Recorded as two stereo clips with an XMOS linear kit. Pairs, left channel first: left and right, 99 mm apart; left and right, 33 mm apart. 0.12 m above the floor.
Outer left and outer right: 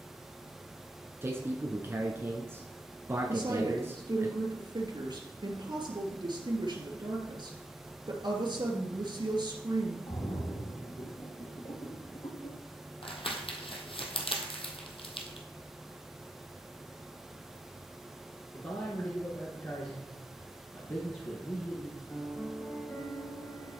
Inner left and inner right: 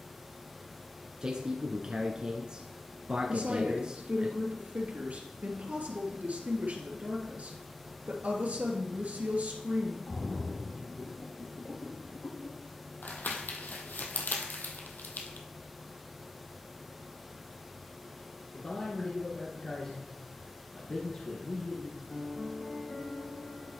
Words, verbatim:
Takes people who carry canes, bark at beggars. Through a group of figures, impossible to distinguish in the darkness, but of a sudden Lucille screamed. If I were to go advertising, my business would immediately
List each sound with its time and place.
1.2 s a man speaking: 25° right (ahead or behind), 1.2 m
3.3 s a woman speaking: 55° right (ahead or behind), 2.5 m
10.1 s a splash: 70° left (ahead or behind), 4.5 m
13.0 s crumpling: 70° left (ahead or behind), 1.4 m
18.5 s a man speaking: 35° left (ahead or behind), 2.0 m
22.1 s a piano: 25° left (ahead or behind), 1.9 m